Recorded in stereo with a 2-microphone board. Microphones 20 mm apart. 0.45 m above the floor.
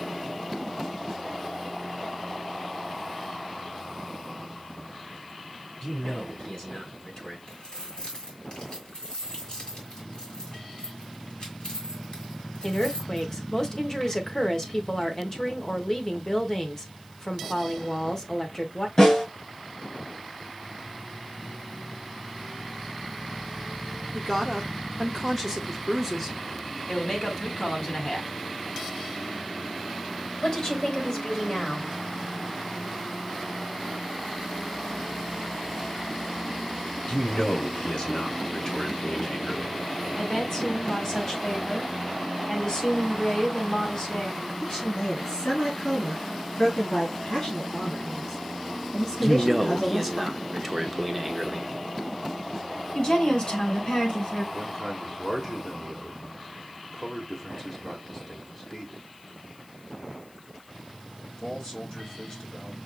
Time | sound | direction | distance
5.8 | a man speaking | 45° left (ahead or behind) | 4 m
7.5 | keys jangling | 50° left (ahead or behind) | 2 m
12.6 | a woman speaking | 30° left (ahead or behind) | 1.0 m
19.0 | a snare drum | 30° left (ahead or behind) | 4 m
24.1 | a woman speaking | 5° left (ahead or behind) | 0.8 m
26.9 | a man speaking | 35° left (ahead or behind) | 1.7 m
30.4 | a woman speaking | 45° left (ahead or behind) | 3 m
37.1 | a man speaking | 45° left (ahead or behind) | 2.5 m
40.2 | a woman speaking | 35° left (ahead or behind) | 3.5 m
44.4 | a woman speaking | 50° left (ahead or behind) | 3.5 m
49.2 | a man speaking | centre (ahead or behind) | 0.7 m
52.9 | a woman speaking | 50° left (ahead or behind) | 2 m
54.5 | a man speaking | 20° left (ahead or behind) | 1.1 m
61.4 | a man speaking | 45° left (ahead or behind) | 4.5 m